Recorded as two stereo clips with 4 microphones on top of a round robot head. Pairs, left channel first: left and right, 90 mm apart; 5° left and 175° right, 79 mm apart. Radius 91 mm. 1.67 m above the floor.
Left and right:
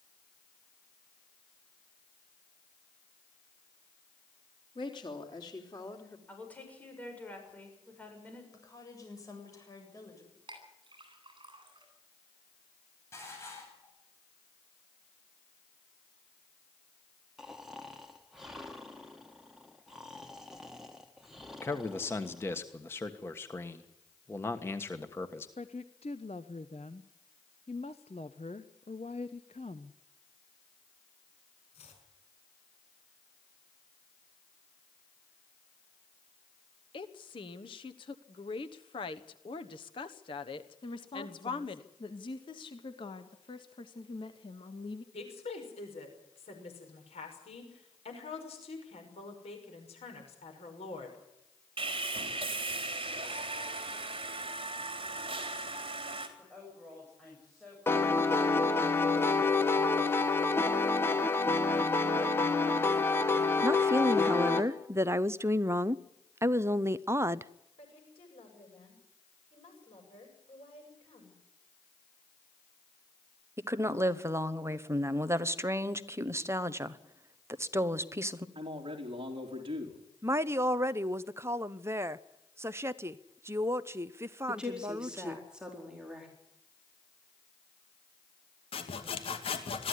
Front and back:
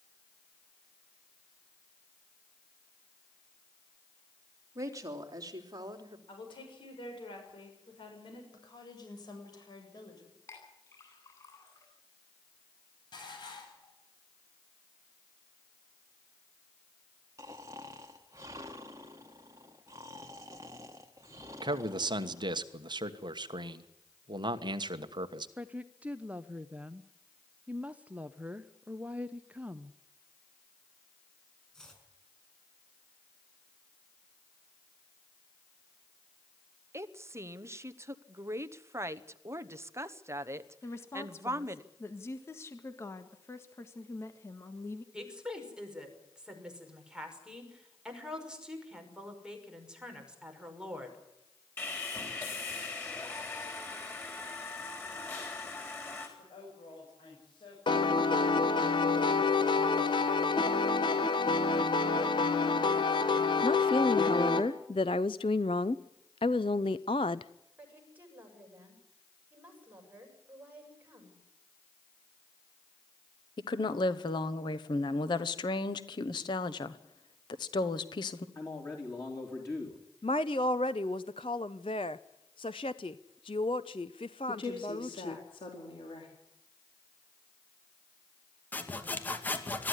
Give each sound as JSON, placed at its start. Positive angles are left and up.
{"t": 4.8, "sound": "a woman speaking", "azimuth_deg": 135, "distance_m": 3.0}
{"t": 6.3, "sound": "a woman speaking", "azimuth_deg": 15, "distance_m": 8.0}
{"t": 8.5, "sound": "a woman speaking", "azimuth_deg": 40, "distance_m": 7.5}
{"t": 10.5, "sound": "a clink", "azimuth_deg": -50, "distance_m": 8.5}
{"t": 13.1, "sound": "dishes clattering", "azimuth_deg": 30, "distance_m": 8.5}
{"t": 17.4, "sound": "snoring", "azimuth_deg": -175, "distance_m": 1.1}
{"t": 21.6, "sound": "a man speaking", "azimuth_deg": 160, "distance_m": 1.4}
{"t": 25.6, "sound": "a woman speaking", "azimuth_deg": 120, "distance_m": 0.6}
{"t": 31.7, "sound": "chopping", "azimuth_deg": 90, "distance_m": 5.5}
{"t": 36.9, "sound": "a woman speaking", "azimuth_deg": 130, "distance_m": 1.1}
{"t": 40.8, "sound": "a woman speaking", "azimuth_deg": 60, "distance_m": 1.6}
{"t": 45.1, "sound": "a woman speaking", "azimuth_deg": 105, "distance_m": 5.5}
{"t": 51.8, "sound": "sawing", "azimuth_deg": -60, "distance_m": 3.5}
{"t": 56.4, "sound": "a woman speaking", "azimuth_deg": 5, "distance_m": 7.5}
{"t": 57.9, "sound": "a piano", "azimuth_deg": 25, "distance_m": 2.0}
{"t": 63.6, "sound": "a woman speaking", "azimuth_deg": -30, "distance_m": 0.6}
{"t": 67.8, "sound": "a woman speaking", "azimuth_deg": 120, "distance_m": 9.0}
{"t": 73.6, "sound": "a woman speaking", "azimuth_deg": -30, "distance_m": 1.3}
{"t": 78.5, "sound": "a man speaking", "azimuth_deg": -50, "distance_m": 3.5}
{"t": 80.2, "sound": "a woman speaking", "azimuth_deg": -30, "distance_m": 0.6}
{"t": 84.5, "sound": "a woman speaking", "azimuth_deg": -10, "distance_m": 4.5}
{"t": 88.7, "sound": "sawing", "azimuth_deg": 75, "distance_m": 2.5}